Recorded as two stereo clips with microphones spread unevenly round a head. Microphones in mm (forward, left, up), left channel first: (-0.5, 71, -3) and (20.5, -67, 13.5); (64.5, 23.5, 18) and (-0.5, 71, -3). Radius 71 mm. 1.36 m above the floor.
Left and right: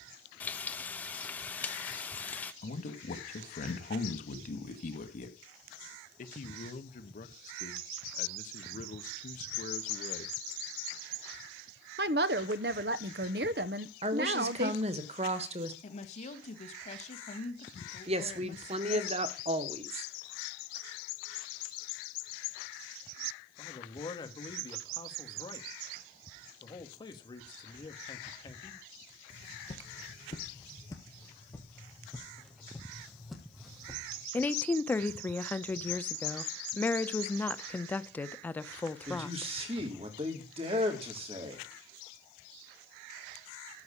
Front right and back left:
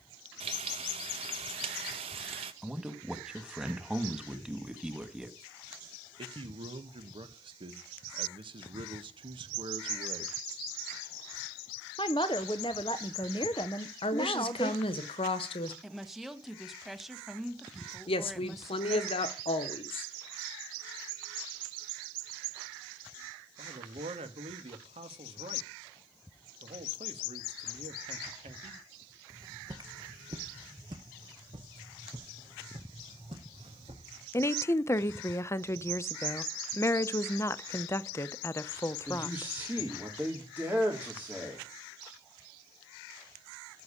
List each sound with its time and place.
0.4 s frying: straight behind, 0.7 m
2.6 s a man speaking: 60° left, 1.8 m
6.2 s a man speaking: 135° left, 1.5 m
12.0 s a woman speaking: 95° right, 0.9 m
14.0 s a woman speaking: 35° right, 1.4 m
15.8 s a woman speaking: 55° left, 1.6 m
18.1 s a woman speaking: 35° right, 1.2 m
23.6 s a man speaking: 160° left, 1.7 m
29.3 s footsteps: 110° left, 1.6 m; by 34.2 s 165° right, 3 m
34.3 s a woman speaking: 20° left, 0.8 m
39.1 s a man speaking: 135° right, 3 m